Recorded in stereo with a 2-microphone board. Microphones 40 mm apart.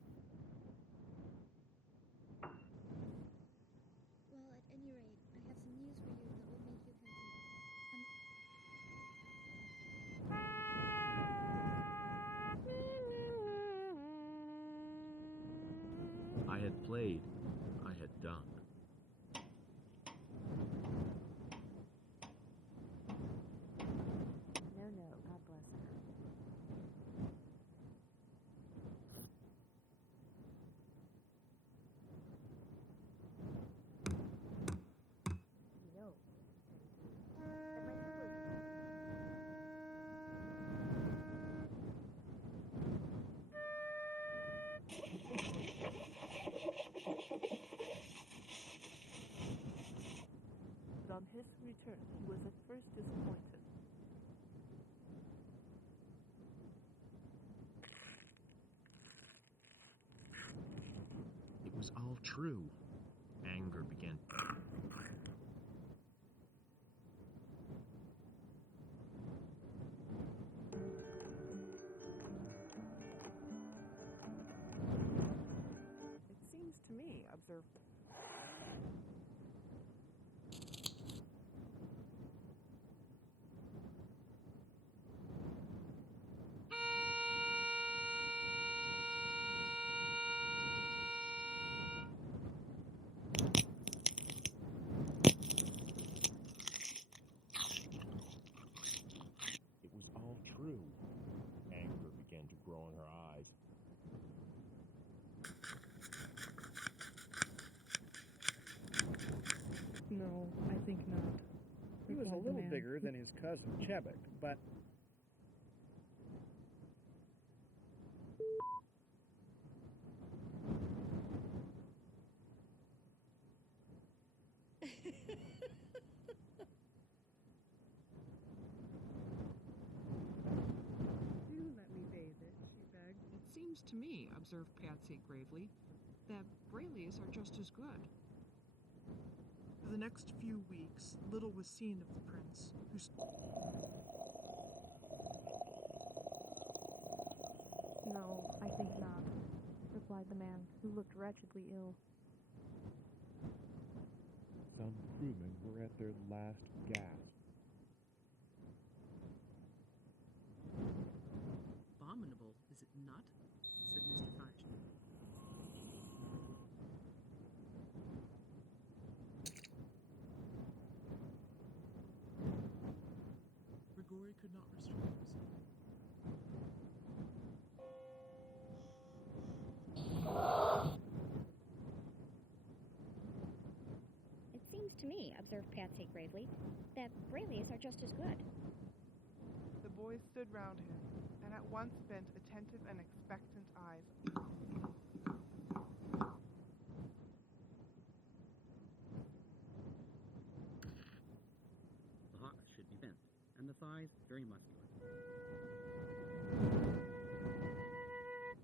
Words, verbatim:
Well, at any rate, I have some news for you that will make you happy. I had played, I had done. No, no, God bless her. No. On his return, he was at first disappointed. It was all true. Anger began. It seems to me, observed. True. Anger began to grow in her eyes. No, I think not. He was a little bigger than his cousin Chebok, but... It seems to me, observed Patsy gravely, that Brayleys are just as good. For the next few weeks, little was seen of the prince, who... No, I think not, replied the man, who looked wretchedly ill. Some crewmen were at their last gasp. Abominable, is it not? Said Mister Fudge. Grigori could not restrain himself. It seems to me, observed Patsy gravely, that Brayleys are just as good. The boys stood round him, and at once bent attentive and expectant eyes. The hocks should be bent, and the thighs very muscular.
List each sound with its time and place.
2.4 s a piano: 45° left (ahead or behind)
4.3 s a woman speaking: 15° left (ahead or behind)
7.0 s a violin: 20° left (ahead or behind)
10.3 s a trumpet: 90° left
12.7 s singing: 45° left (ahead or behind)
16.5 s a man speaking: 35° left (ahead or behind)
19.3 s tapping: 25° right (ahead or behind)
24.7 s a woman speaking: 60° left (ahead or behind)
29.1 s tearing paper: 45° right (ahead or behind)
34.1 s knocking: 15° right (ahead or behind)
35.8 s a woman speaking: 45° left (ahead or behind)
37.4 s a flute: 20° right (ahead or behind)
43.5 s a flute: 45° left (ahead or behind)
44.9 s dishes clattering: 5° right (ahead or behind)
51.0 s a woman speaking: 85° left
57.8 s crushing: 85° left
61.6 s a man speaking: 25° right (ahead or behind)
64.3 s chewing: 70° left (ahead or behind)
70.7 s a guitar: 55° right (ahead or behind)
76.3 s a woman speaking: 80° left
77.8 s a hiss: 65° left (ahead or behind)
80.5 s scissors: 5° left (ahead or behind)
86.7 s a violin: 30° right (ahead or behind)
93.3 s chewing: 25° right (ahead or behind)
99.8 s a man speaking: 65° right (ahead or behind)
105.4 s scissors: 10° left (ahead or behind)
110.1 s a woman speaking: 50° left (ahead or behind)
112.1 s a man speaking: 60° left (ahead or behind)
118.4 s an alarm: 35° left (ahead or behind)
124.8 s a giggle: 15° right (ahead or behind)
131.5 s a woman speaking: 55° left (ahead or behind)
133.3 s a woman speaking: 20° right (ahead or behind)
139.8 s a woman speaking: 15° left (ahead or behind)
143.2 s boiling: 60° right (ahead or behind)
148.1 s a woman speaking: 55° right (ahead or behind)
154.7 s a man speaking: 60° right (ahead or behind)
156.9 s a finger snap: 10° right (ahead or behind)
161.7 s a woman speaking: 10° right (ahead or behind)
163.6 s a sliding door: 75° right (ahead or behind)
169.4 s a splash: 10° right (ahead or behind)
174.0 s a woman speaking: 10° left (ahead or behind)
177.8 s a bell: 10° left (ahead or behind)
180.0 s a cat meowing: 30° left (ahead or behind)
184.5 s a woman speaking: 35° left (ahead or behind)
189.8 s a woman speaking: 25° left (ahead or behind)
194.2 s tapping: 20° left (ahead or behind)
200.8 s a gunshot: 30° right (ahead or behind)
202.3 s a man speaking: 40° left (ahead or behind)
205.0 s a flute: 40° right (ahead or behind)